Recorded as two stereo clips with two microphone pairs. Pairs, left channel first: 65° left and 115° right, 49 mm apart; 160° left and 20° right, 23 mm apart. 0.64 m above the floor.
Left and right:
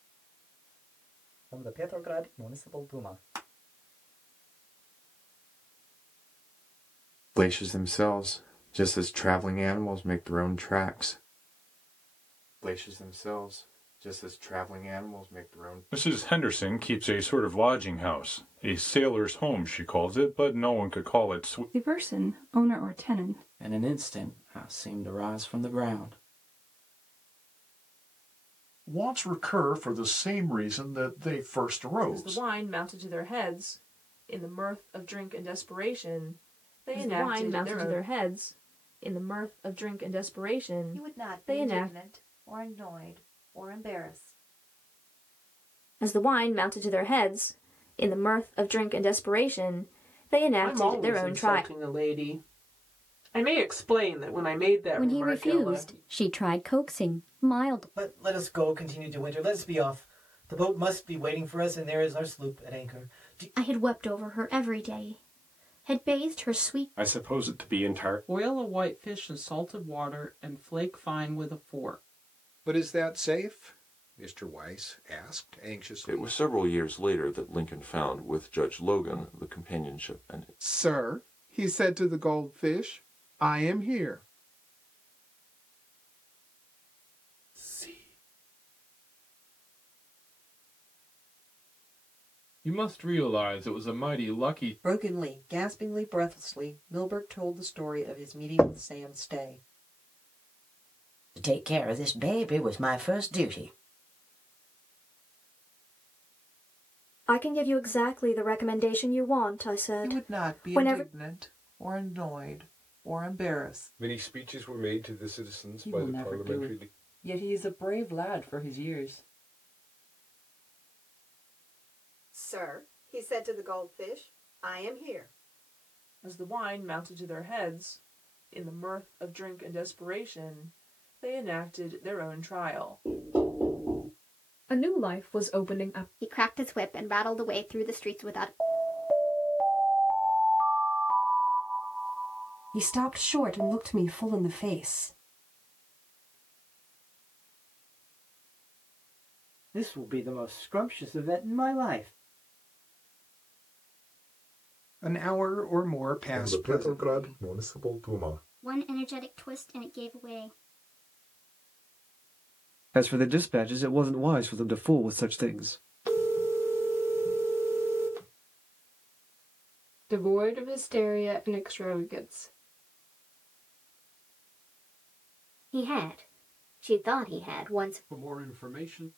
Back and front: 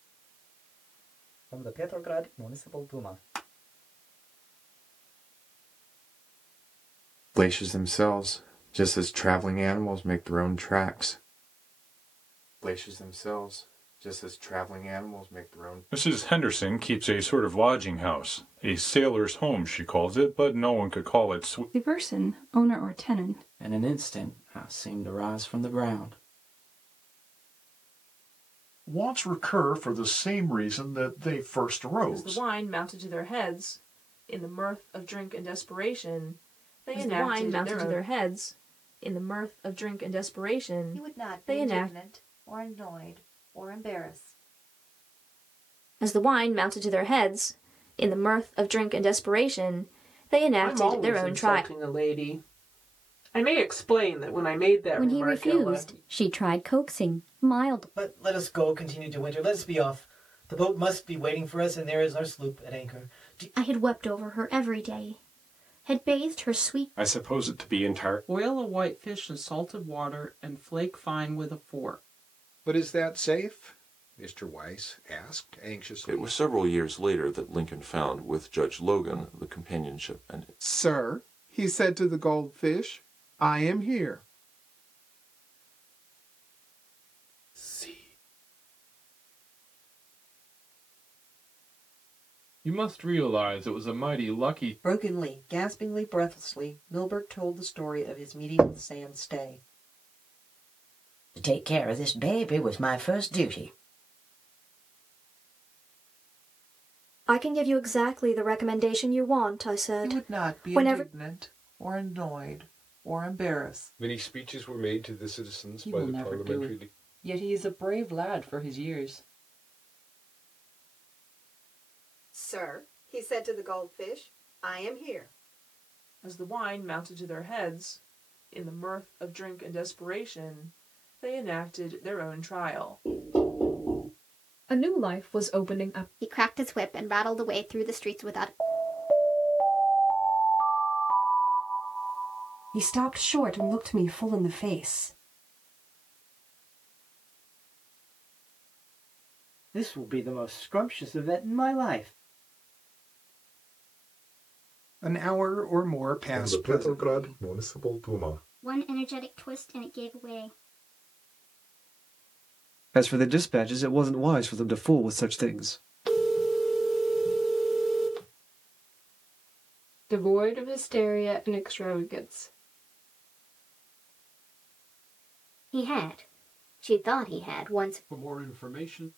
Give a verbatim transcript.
from the Petrograd Municipal Duma. Glaciers themselves, just as traveling animals make their own tracks. Glaciers themselves, just as traveling animals make their own... Missus Henderson keeps a sort of lodging house, a sailor's home she calls it, but no one could call it sweet. The person, owner or tenant. In an instant, house seemed to rise from the ground. Wants recur for the same reason that they first arose. As the wine mounted to their heads, in the mirth of drink and desperation, they As enacted the wine mounted their to their heads, in the mirth of drink and desperation, you would not be indignant or annoyed or embarrassed. As the wine mounted to their heads, in the mirth of drink and desperation, they enacted their own trial. I'm always insulting a lady. I may explain that when I made that When remark, he refused, Ella, she tried coaxing, mild. But let us go, continued De Winter. Let us be off. The boat must be waiting for us, and there is our sloop at anchor. Do I had wept over her every day, had bathed her sweet... I suppose it to be entire... Boil a whitefish in salted water and flake fine with a fork. But is that safe? Mister Weiss asked anxiously. It was several years later that Lincoln found with Judge Logan the companionship and... Sir, he said to the goldfish, I am here. See. You must realize it was a mighty lucky... Brokenly, gaspingly, breathlessly, Milburgh told the story of his meeting with Sam Stay. To take care of this baby was my first duty. I can give you exactly the recommendation you want, I said. You would not be Whenever... indignant or annoyed or embarrassed. Many speeches were made to the citizens he by the parliamentary... Do it. Yet he is a brave lad for his years. Sir, he said to the goldfish, I am here. As the wine mounted to their heads, in the mirth of drink and desperation, they enacted their own trial. A new life was opening up. He cracked his whip and rattled away through the streets without... He stopped short and looked me full in the face. This will be the most scrumptious event in my life. An hour or more passed. The Petrograd Municipal Duma. One energetic twist and it gave way. As for the dispatches, it wasn't wise for them to fool with such things. Devoid of hysteria and extravagance. He had. She thought he had once. For more information...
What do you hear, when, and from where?
1.5 s a man speaking: 170° right, 2.0 m
3.4 s crushing: 145° right, 1.0 m
7.4 s a man speaking: 125° left, 0.6 m
12.6 s a man speaking: 165° right, 1.4 m
15.9 s a man speaking: 115° left, 0.7 m
21.7 s a woman speaking: 110° right, 0.8 m
23.6 s a man speaking: 175° left, 1.2 m
28.9 s a man speaking: 175° left, 1.5 m
32.1 s a woman speaking: 170° right, 1.8 m
36.9 s a woman speaking: 115° right, 1.0 m
40.9 s a woman speaking: 140° right, 2.0 m
46.0 s a woman speaking: 65° left, 0.7 m
50.6 s a woman speaking: straight behind, 2.0 m
55.0 s a woman speaking: 135° left, 0.5 m
58.0 s a man speaking: 140° right, 2.5 m
63.6 s a woman speaking: 50° right, 0.9 m
67.0 s a man speaking: 80° right, 0.7 m
68.3 s a woman speaking: 70° right, 1.0 m
72.7 s a man speaking: 170° left, 0.8 m
76.1 s a man speaking: 65° left, 0.7 m
80.6 s a woman speaking: 165° right, 0.6 m
87.5 s whispering: 145° right, 1.9 m
92.7 s a man speaking: 15° right, 0.8 m
94.8 s a woman speaking: 175° right, 1.7 m
98.6 s knocking: 5° right, 0.7 m
101.4 s a woman speaking: 175° left, 1.4 m
107.3 s a woman speaking: 60° left, 0.8 m
110.0 s a woman speaking: 45° right, 1.2 m
114.0 s a man speaking: 150° right, 2 m
115.8 s a woman speaking: 50° left, 0.9 m
122.3 s a woman speaking: 145° right, 2 m
126.2 s a woman speaking: 150° right, 1.8 m
133.1 s knocking: 160° right, 1.7 m
134.7 s a woman speaking: 95° left, 0.8 m
136.2 s a woman speaking: 85° left, 0.6 m
138.6 s an alarm: 165° left, 1.3 m
142.7 s a woman speaking: 50° right, 1.4 m
149.7 s a man speaking: 105° right, 1.6 m
155.0 s a man speaking: 45° left, 0.6 m
156.3 s a man speaking: 145° right, 2 m
158.6 s a woman speaking: 160° left, 1.4 m
162.9 s a man speaking: 110° right, 0.6 m
166.1 s a phone ringing: 115° right, 1.0 m
170.1 s a woman speaking: 175° right, 1.6 m
175.7 s a woman speaking: 165° right, 1.3 m
178.1 s a man speaking: straight behind, 2.5 m